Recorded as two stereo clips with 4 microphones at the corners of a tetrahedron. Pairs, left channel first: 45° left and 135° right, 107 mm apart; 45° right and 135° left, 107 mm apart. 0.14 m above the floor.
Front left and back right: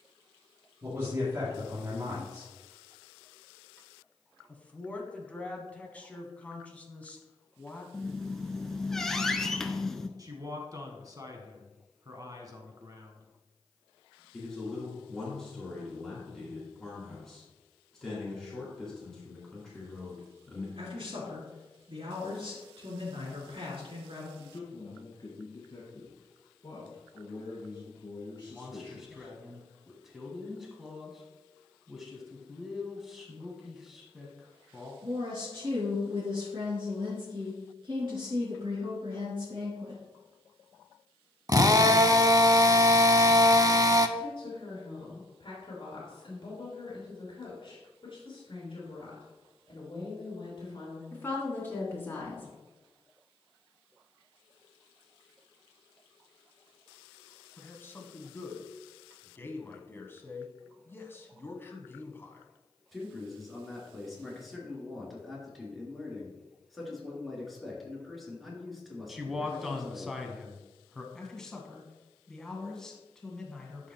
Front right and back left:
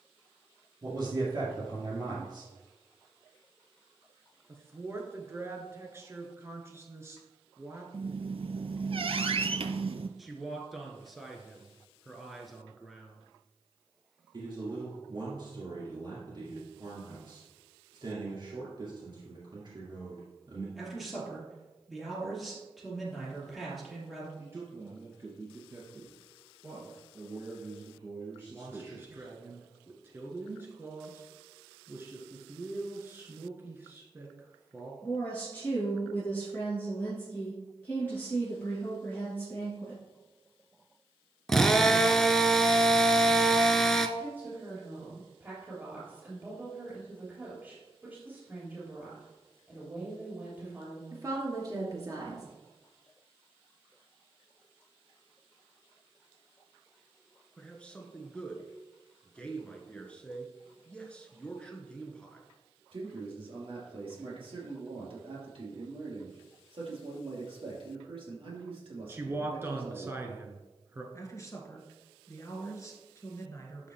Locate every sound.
0.8 s a man speaking: 165° left, 2.5 m
4.5 s a woman speaking: 105° left, 1.2 m
7.9 s a squeak: 130° left, 0.6 m
10.2 s a man speaking: 135° right, 1.4 m
14.3 s a man speaking: 130° left, 2.5 m
20.8 s a man speaking: 135° right, 3 m
24.4 s a man speaking: 75° left, 1.9 m
28.4 s a man speaking: 140° left, 1.3 m
35.0 s a woman speaking: 115° right, 2.5 m
41.5 s a drill: 125° right, 0.5 m
44.2 s a woman speaking: 65° left, 3 m
51.1 s a woman speaking: 105° left, 2 m
57.6 s a man speaking: 20° left, 1.1 m
62.9 s a man speaking: 135° left, 3 m
69.1 s a man speaking: 140° left, 1.1 m
71.1 s a man speaking: 30° right, 1.4 m